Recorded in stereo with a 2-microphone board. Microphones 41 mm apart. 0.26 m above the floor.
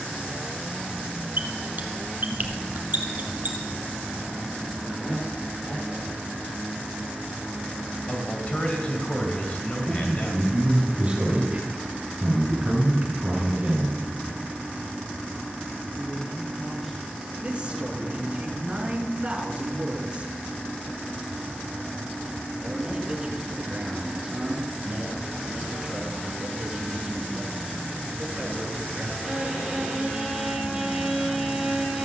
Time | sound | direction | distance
1.4 | a squeak | 45° right (ahead or behind) | 1.1 m
4.8 | a man speaking | 70° left (ahead or behind) | 4.5 m
8.1 | a man speaking | 30° left (ahead or behind) | 2 m
9.9 | a man speaking | 30° right (ahead or behind) | 3.5 m
16.0 | a man speaking | centre (ahead or behind) | 1.6 m
17.4 | a man speaking | 25° right (ahead or behind) | 2.5 m
22.6 | a man speaking | 15° right (ahead or behind) | 3.5 m
29.2 | a violin | 5° right (ahead or behind) | 5 m